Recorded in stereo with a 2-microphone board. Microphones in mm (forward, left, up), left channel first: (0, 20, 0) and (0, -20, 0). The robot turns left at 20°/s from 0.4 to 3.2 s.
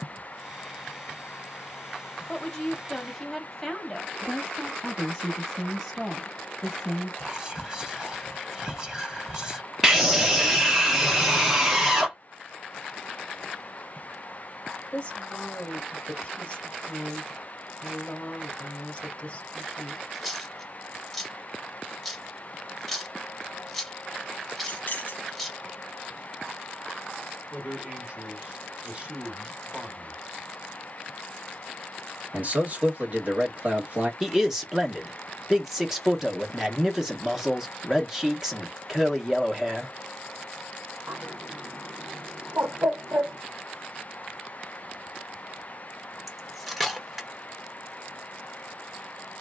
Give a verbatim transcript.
What would you have done if you hadn't found it? Those thought others see the same star, the same... This worry of the peaceful hand and long eyes of discontent. Other angels assume bodies. And so swiftly did the red cloud fly. He is splendid. Big six-footer with magnificent muscles, red cheeks, and curly yellow hair.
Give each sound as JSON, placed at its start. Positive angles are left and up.
{"t": 2.3, "sound": "a woman speaking", "side_deg": 20, "distance_m": 1.0}
{"t": 4.2, "sound": "a woman speaking", "side_deg": 0, "distance_m": 1.0}
{"t": 7.2, "sound": "whispering", "side_deg": -20, "distance_m": 0.6}
{"t": 9.8, "sound": "a scream", "side_deg": -10, "distance_m": 0.9}
{"t": 14.9, "sound": "a woman speaking", "side_deg": 35, "distance_m": 1.2}
{"t": 20.1, "sound": "a dropped coin", "side_deg": 5, "distance_m": 0.8}
{"t": 24.7, "sound": "keys jangling", "side_deg": 50, "distance_m": 1.1}
{"t": 27.5, "sound": "a man speaking", "side_deg": -35, "distance_m": 1.5}
{"t": 32.3, "sound": "a man speaking", "side_deg": -45, "distance_m": 1.3}
{"t": 34.2, "sound": "a man speaking", "side_deg": -10, "distance_m": 0.9}
{"t": 41.1, "sound": "a bird", "side_deg": -85, "distance_m": 0.7}
{"t": 46.3, "sound": "cutlery clinking", "side_deg": 0, "distance_m": 0.8}